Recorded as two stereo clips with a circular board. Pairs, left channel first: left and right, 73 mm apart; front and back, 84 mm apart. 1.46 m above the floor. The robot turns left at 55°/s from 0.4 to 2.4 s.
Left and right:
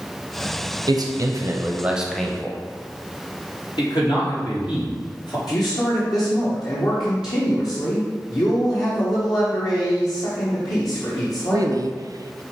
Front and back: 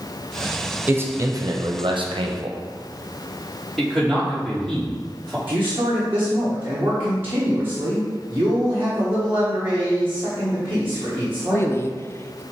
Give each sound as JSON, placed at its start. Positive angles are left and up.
{"t": 0.9, "sound": "a man speaking", "azimuth_deg": -110, "distance_m": 0.7}
{"t": 3.8, "sound": "a man speaking", "azimuth_deg": 100, "distance_m": 2.5}
{"t": 5.5, "sound": "a man speaking", "azimuth_deg": 115, "distance_m": 1.4}
{"t": 11.5, "sound": "a woman speaking", "azimuth_deg": -55, "distance_m": 0.5}